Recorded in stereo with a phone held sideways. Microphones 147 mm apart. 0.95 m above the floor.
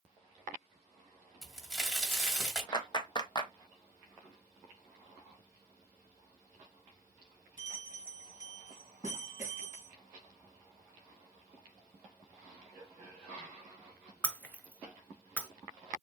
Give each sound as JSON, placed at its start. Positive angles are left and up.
{"t": 1.4, "sound": "a crack", "side_deg": 0, "distance_m": 1.8}
{"t": 2.7, "sound": "a clap", "side_deg": 30, "distance_m": 0.7}
{"t": 7.6, "sound": "a bell", "side_deg": 60, "distance_m": 1.3}
{"t": 14.2, "sound": "breaking glass", "side_deg": 10, "distance_m": 0.5}